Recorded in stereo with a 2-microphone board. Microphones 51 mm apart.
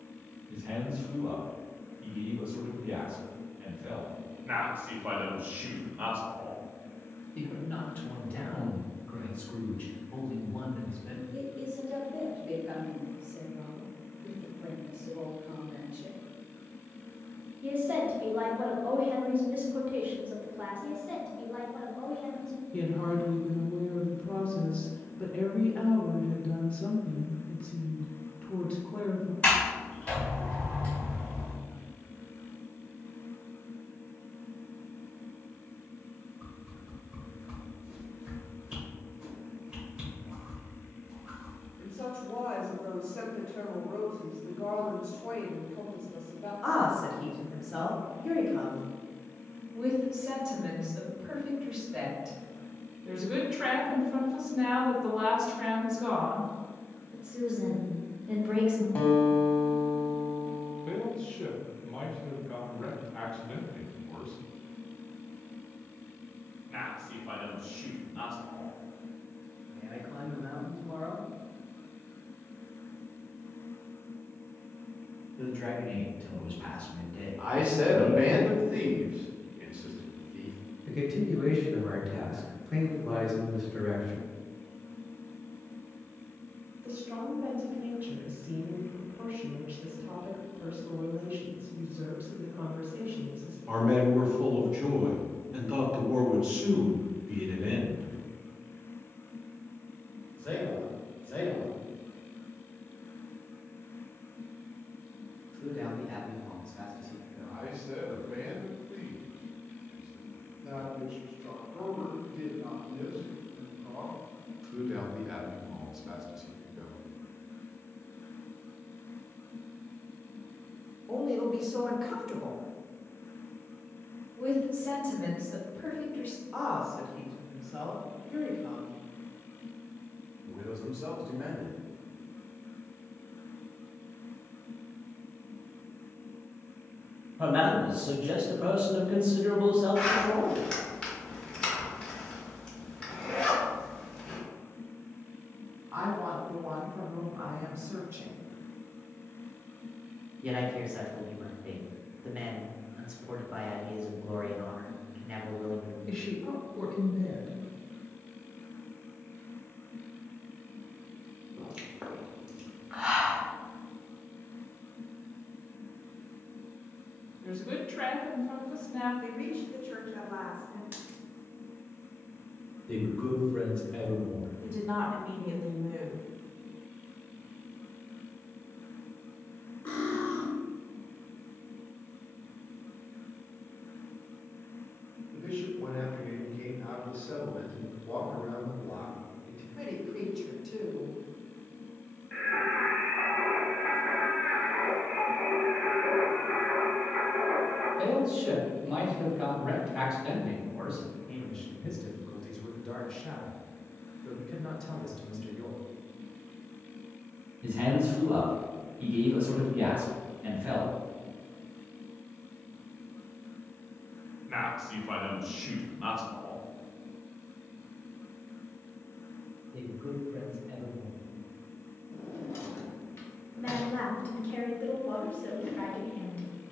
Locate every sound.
0.5 s a man speaking: 30° right (ahead or behind), 1.6 m
4.5 s a man speaking: 35° right (ahead or behind), 1.1 m
7.3 s a man speaking: 30° left (ahead or behind), 1.1 m
11.3 s a woman speaking: 10° right (ahead or behind), 2.0 m
17.6 s a woman speaking: 35° right (ahead or behind), 0.9 m
20.8 s a woman speaking: 10° left (ahead or behind), 0.8 m
22.7 s a woman speaking: 25° left (ahead or behind), 0.9 m
29.4 s a sliding door: 30° left (ahead or behind), 1.5 m
36.4 s a whoosh: 15° right (ahead or behind), 1.5 m
41.8 s a woman speaking: 35° left (ahead or behind), 1.5 m
46.6 s a woman speaking: centre (ahead or behind), 0.8 m
49.7 s a woman speaking: 10° right (ahead or behind), 2.0 m
53.0 s a woman speaking: 15° right (ahead or behind), 0.8 m
57.1 s a woman speaking: 20° right (ahead or behind), 0.9 m
59.0 s a guitar: 25° left (ahead or behind), 0.7 m
60.9 s a man speaking: 20° left (ahead or behind), 0.8 m
66.7 s a man speaking: 5° left (ahead or behind), 1.6 m
69.7 s a man speaking: 10° right (ahead or behind), 1.3 m
75.4 s a man speaking: 25° left (ahead or behind), 1.3 m
77.4 s a man speaking: 25° right (ahead or behind), 0.9 m
80.9 s a man speaking: 5° right (ahead or behind), 0.9 m
86.8 s a woman speaking: 40° right (ahead or behind), 1.3 m
93.7 s a man speaking: 20° right (ahead or behind), 0.8 m
100.4 s a man speaking: 35° left (ahead or behind), 1.1 m
105.5 s a man speaking: 20° left (ahead or behind), 1.5 m
107.4 s a man speaking: 10° right (ahead or behind), 1.5 m
110.6 s a man speaking: 10° right (ahead or behind), 1.7 m
114.6 s a man speaking: 10° right (ahead or behind), 0.8 m
121.1 s a woman speaking: 5° right (ahead or behind), 0.9 m
124.4 s a woman speaking: 35° left (ahead or behind), 1.4 m
126.5 s a woman speaking: centre (ahead or behind), 1.2 m
130.5 s a man speaking: 15° right (ahead or behind), 1.1 m
137.4 s a man speaking: 25° right (ahead or behind), 1.4 m
139.9 s a zipper: 15° left (ahead or behind), 1.4 m
145.9 s a woman speaking: 50° right (ahead or behind), 1.1 m
150.4 s a man speaking: 25° right (ahead or behind), 0.9 m
156.1 s a woman speaking: 10° left (ahead or behind), 1.0 m
161.6 s a pop: 20° right (ahead or behind), 0.8 m
167.4 s a woman speaking: 20° left (ahead or behind), 0.8 m
169.2 s a woman speaking: 30° left (ahead or behind), 1.1 m
170.9 s a dropped coin: 35° right (ahead or behind), 0.7 m
172.9 s a man speaking: 20° left (ahead or behind), 1.2 m
174.6 s a woman speaking: 30° right (ahead or behind), 1.1 m
179.8 s cutlery clinking: 30° left (ahead or behind), 1.9 m
185.3 s a man speaking: 35° left (ahead or behind), 1.3 m
189.8 s a woman speaking: centre (ahead or behind), 1.1 m
192.3 s singing: 5° left (ahead or behind), 1.4 m
198.0 s a man speaking: 5° right (ahead or behind), 1.9 m
201.3 s a man speaking: 10° left (ahead or behind), 1.0 m
207.6 s a man speaking: 35° right (ahead or behind), 1.4 m
214.5 s a man speaking: 5° right (ahead or behind), 0.8 m
219.7 s a man speaking: 25° right (ahead or behind), 1.2 m
222.1 s a drawer: 60° left (ahead or behind), 0.9 m
223.6 s a woman speaking: 35° left (ahead or behind), 0.9 m
225.6 s a whoosh: 45° left (ahead or behind), 1.2 m